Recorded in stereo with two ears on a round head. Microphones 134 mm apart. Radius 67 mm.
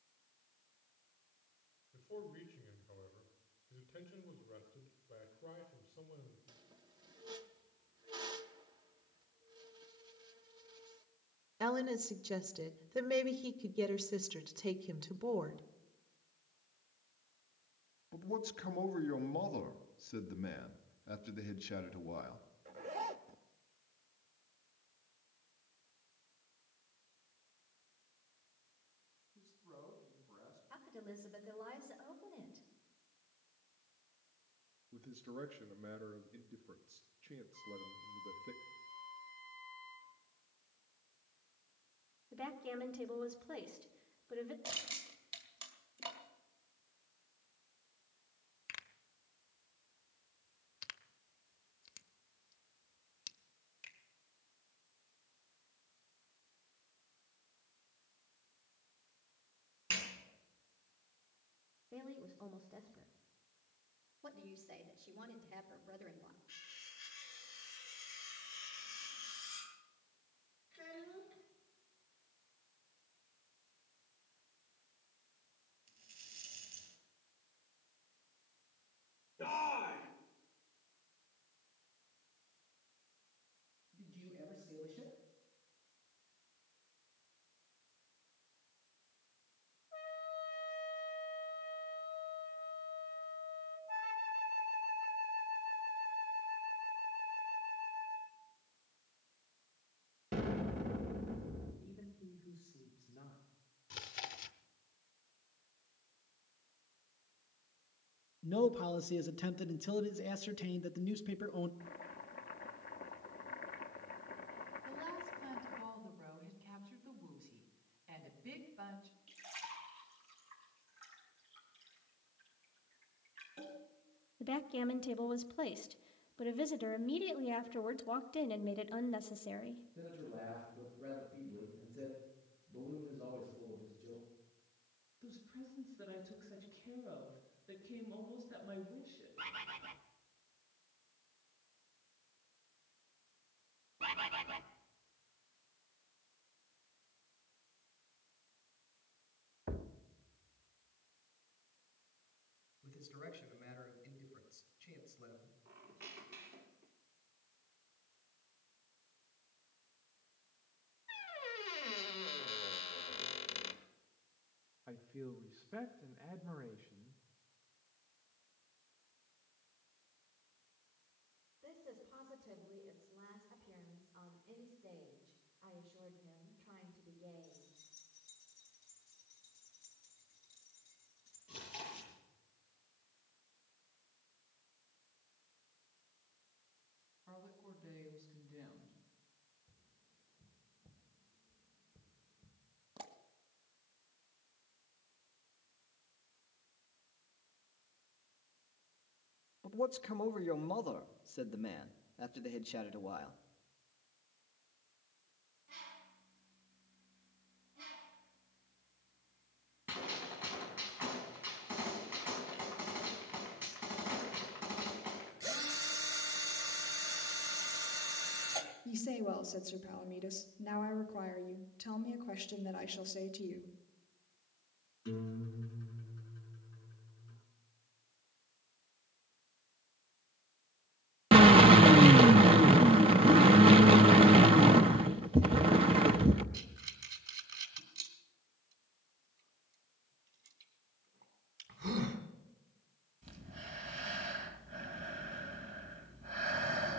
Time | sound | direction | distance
1.9 | a man speaking | 60° left (ahead or behind) | 2.5 m
6.5 | a squeak | 25° right (ahead or behind) | 0.6 m
11.6 | a woman speaking | 30° right (ahead or behind) | 0.9 m
18.1 | a man speaking | 70° left (ahead or behind) | 1.1 m
22.6 | a zipper | 50° right (ahead or behind) | 0.7 m
29.4 | a man speaking | 20° right (ahead or behind) | 6.5 m
30.7 | a woman speaking | 10° right (ahead or behind) | 3 m
34.9 | a man speaking | 45° right (ahead or behind) | 0.9 m
37.5 | a trumpet | 5° right (ahead or behind) | 5.5 m
42.3 | a woman speaking | 10° right (ahead or behind) | 2.5 m
44.6 | crushing | 35° right (ahead or behind) | 2 m
48.7 | a pop | 60° left (ahead or behind) | 0.7 m
53.8 | a finger snap | 10° left (ahead or behind) | 2 m
59.9 | a clap | 35° right (ahead or behind) | 6.5 m
61.9 | a woman speaking | 10° right (ahead or behind) | 1.6 m
64.2 | a woman speaking | 60° right (ahead or behind) | 3 m
66.5 | cutlery clinking | 25° left (ahead or behind) | 7 m
70.7 | a child speaking | 5° right (ahead or behind) | 7.5 m
75.9 | a rattle | 65° right (ahead or behind) | 3.5 m
79.4 | a shout | 20° left (ahead or behind) | 2.5 m
83.9 | a man speaking | 55° right (ahead or behind) | 7.5 m
89.9 | a trumpet | 35° left (ahead or behind) | 3.5 m
93.9 | a flute | 80° right | 2.5 m
100.3 | an explosion | 55° right (ahead or behind) | 3.5 m
101.8 | a man speaking | 50° left (ahead or behind) | 2.5 m
103.9 | chewing | 60° left (ahead or behind) | 0.8 m
108.4 | a man speaking | 45° left (ahead or behind) | 0.7 m
111.8 | boiling | 55° left (ahead or behind) | 1.0 m
114.8 | a woman speaking | 70° right (ahead or behind) | 4.5 m
119.3 | a splash | 45° right (ahead or behind) | 6 m
124.4 | a woman speaking | 35° left (ahead or behind) | 0.8 m
129.9 | a man speaking | 30° right (ahead or behind) | 10 m
135.2 | a woman speaking | 20° right (ahead or behind) | 9 m
139.4 | a bird | 50° right (ahead or behind) | 1.0 m
144.0 | a bird | 40° right (ahead or behind) | 0.8 m
149.7 | a thud | 75° right (ahead or behind) | 0.9 m
152.8 | a man speaking | 65° left (ahead or behind) | 4.5 m
155.7 | a squeak | 75° right (ahead or behind) | 2.5 m
161.1 | a squeak | 40° left (ahead or behind) | 0.9 m
164.9 | a man speaking | 15° right (ahead or behind) | 0.9 m
171.6 | a woman speaking | 60° right (ahead or behind) | 3.5 m
177.4 | keys jangling | 25° left (ahead or behind) | 9 m
181.5 | chewing | 5° right (ahead or behind) | 9.5 m
187.3 | a woman speaking | 15° right (ahead or behind) | 8 m
189.7 | tapping | 30° right (ahead or behind) | 1.9 m
193.0 | a pop | 35° right (ahead or behind) | 1.2 m
199.6 | a man speaking | 40° left (ahead or behind) | 0.8 m
205.7 | a bird | 75° right (ahead or behind) | 2 m
209.9 | a gunshot | 15° right (ahead or behind) | 5.5 m
215.4 | a drill | 25° right (ahead or behind) | 2 m
218.8 | a woman speaking | 55° left (ahead or behind) | 1.5 m
225.1 | a guitar | 25° left (ahead or behind) | 8.5 m
231.3 | a drill | 35° right (ahead or behind) | 0.7 m
236.5 | breathing | 75° right (ahead or behind) | 2.5 m
243.2 | breathing | 50° right (ahead or behind) | 1.9 m